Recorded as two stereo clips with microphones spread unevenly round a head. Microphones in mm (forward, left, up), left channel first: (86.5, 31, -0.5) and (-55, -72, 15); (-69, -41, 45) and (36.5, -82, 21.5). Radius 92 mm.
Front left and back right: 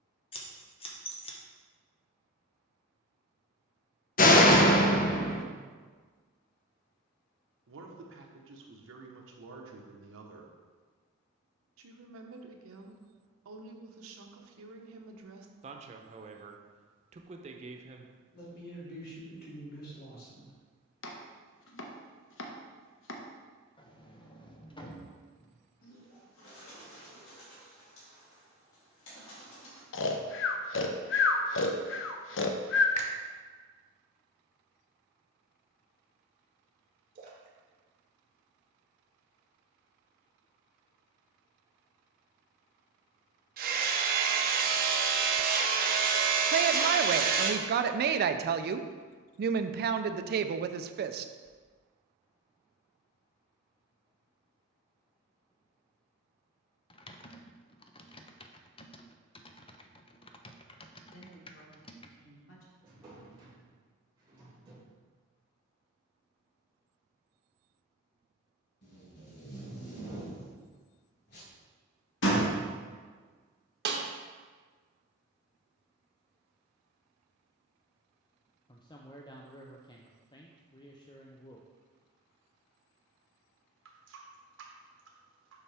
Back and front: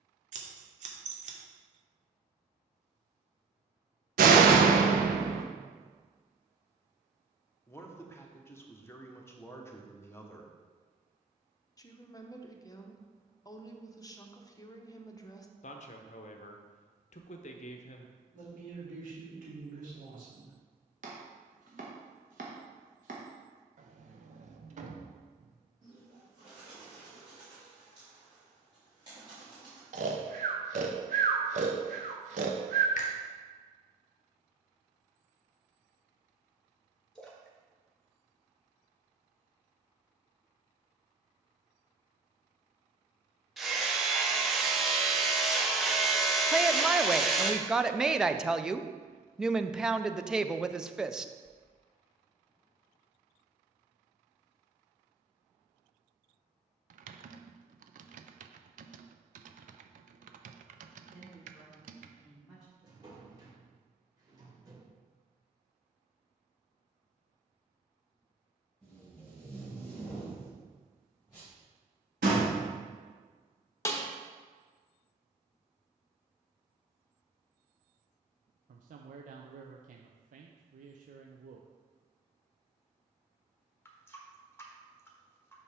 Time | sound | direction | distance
0.3 | scissors | 25° right | 1.2 m
4.2 | a door slam | 10° right | 0.7 m
7.7 | a man speaking | 130° right | 1.2 m
11.8 | a woman speaking | 140° right | 0.9 m
15.6 | a man speaking | 160° left | 0.6 m
18.3 | a man speaking | straight ahead | 2.5 m
21.0 | chopping | 35° left | 0.8 m
23.8 | a sliding door | 25° right | 0.8 m
25.8 | a bird | 40° left | 2.5 m
29.9 | snoring | 15° left | 0.6 m
33.0 | a finger snap | 165° left | 0.7 m
37.1 | a splash | 130° right | 1.5 m
43.6 | hammering | 115° right | 1.0 m
46.5 | a woman speaking | 105° right | 0.5 m
51.4 | a whoosh | 120° right | 1.0 m
56.9 | typing on a keyboard | 25° right | 0.5 m
61.1 | a woman speaking | 60° left | 1.7 m
62.8 | a drawer | 80° right | 2.5 m
68.8 | tape being pulled | 70° left | 2.5 m
72.2 | a door slam | 20° left | 1.3 m
73.8 | a snare drum | 145° right | 1.0 m
78.7 | a man speaking | 30° right | 0.5 m
83.8 | a running tap | 135° right | 1.3 m